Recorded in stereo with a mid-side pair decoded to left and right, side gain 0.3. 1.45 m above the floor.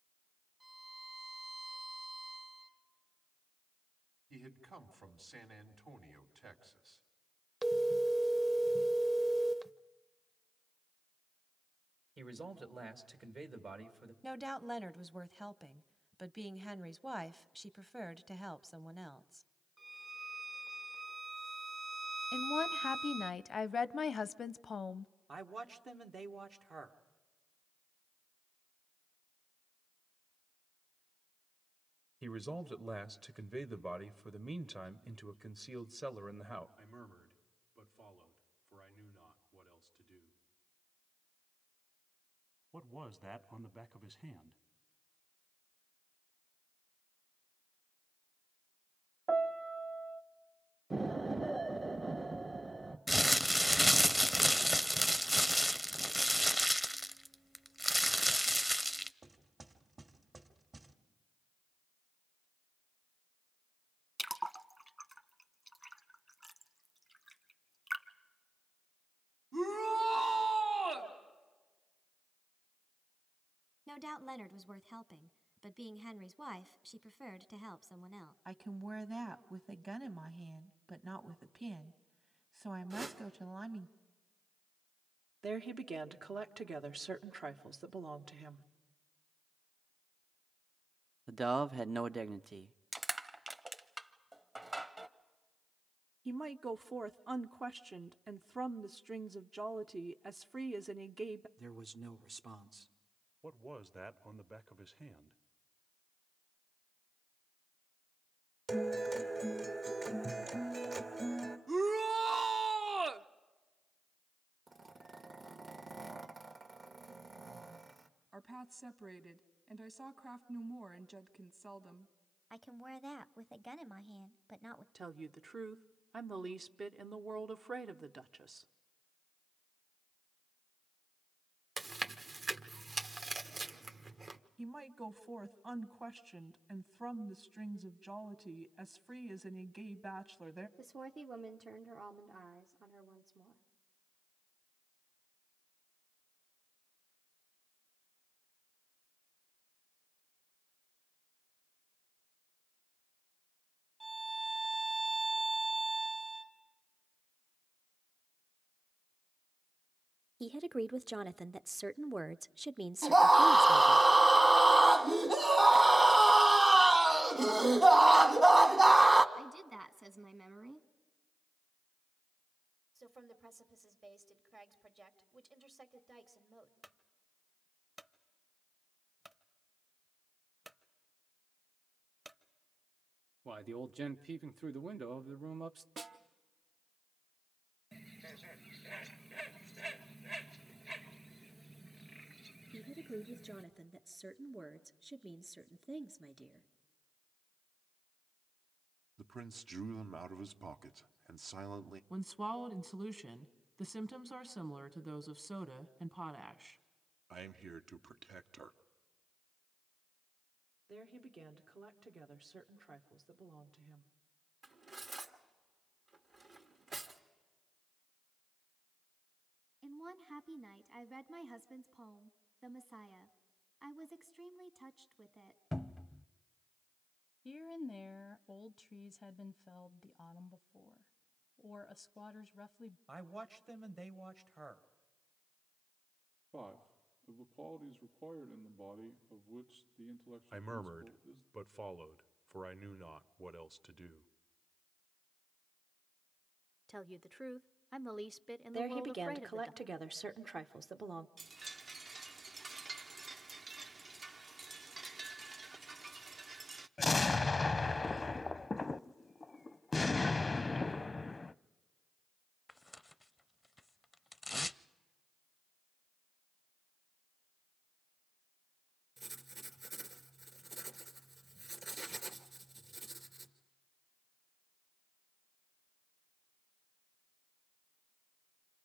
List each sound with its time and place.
0.6 s a violin: 45° right, 2 m
4.3 s a man speaking: 65° right, 2.5 m
7.6 s a phone ringing: 25° right, 0.9 m
12.2 s a man speaking: 55° right, 2.5 m
14.2 s a woman speaking: 15° right, 0.9 m
19.8 s a violin: 30° right, 0.8 m
22.3 s a woman speaking: 55° left, 0.5 m
25.3 s a man speaking: 60° right, 1.5 m
32.2 s a man speaking: 30° right, 1.0 m
36.8 s a man speaking: 70° right, 2 m
42.7 s a man speaking: 20° right, 1.2 m
49.3 s a piano: 60° right, 1.2 m
50.9 s an explosion: 45° right, 1.8 m
53.1 s crumpling: 5° right, 0.7 m
59.2 s knocking: 45° right, 2 m
64.2 s a splash: 15° right, 1.1 m
69.5 s a shout: 70° right, 2.5 m
73.9 s a woman speaking: 15° right, 1.0 m
78.5 s a woman speaking: 35° right, 1.7 m
82.9 s a whoosh: 55° right, 2 m
85.4 s a woman speaking: 65° right, 1.2 m
91.3 s a man speaking: 40° right, 0.5 m
92.9 s crushing: 30° right, 1.2 m
96.2 s a woman speaking: 40° right, 0.6 m
101.6 s a man speaking: 55° right, 1.2 m
103.4 s a man speaking: 30° right, 0.9 m
108.7 s a guitar: 55° right, 2.5 m
111.7 s a shout: 50° right, 0.9 m
114.7 s a zipper: 55° right, 1.9 m
118.3 s a woman speaking: 35° right, 1.8 m
122.5 s a woman speaking: 10° right, 0.9 m
125.0 s a woman speaking: 50° right, 0.9 m
131.8 s chewing: 50° right, 1.2 m
134.6 s a woman speaking: 35° right, 1.6 m
140.8 s a woman speaking: 55° right, 1.1 m
154.0 s a violin: 55° right, 2.5 m
160.4 s a woman speaking: 25° right, 0.6 m
163.0 s a scream: 35° right, 2.0 m
169.3 s a woman speaking: 30° right, 1.8 m
172.9 s a woman speaking: 45° right, 2 m
176.8 s a clunk: 20° right, 0.9 m
183.4 s a man speaking: 60° right, 0.7 m
186.0 s a snare drum: 65° right, 1.1 m
187.9 s a bird: 25° right, 1.8 m
192.7 s a woman speaking: 30° right, 2 m
199.2 s a man speaking: 60° right, 0.9 m
202.1 s a woman speaking: 25° right, 1.5 m
207.3 s a man speaking: 65° right, 1.0 m
210.9 s a woman speaking: 55° right, 1.4 m
214.6 s cutlery clinking: 60° right, 2 m
219.8 s a woman speaking: 35° right, 1.9 m
225.7 s a cupboard door: 10° left, 0.6 m
227.4 s a woman speaking: 35° left, 0.6 m
233.1 s a man speaking: 40° right, 1.5 m
236.5 s a man speaking: 25° right, 2 m
240.5 s a man speaking: 30° right, 0.9 m
246.9 s a woman speaking: 10° right, 0.5 m
248.7 s a woman speaking: 50° right, 1.1 m
251.4 s a chime: 50° right, 0.8 m
257.0 s an explosion: 35° left, 0.6 m
262.7 s tearing paper: 15° left, 0.6 m
269.2 s writing: 30° right, 2.5 m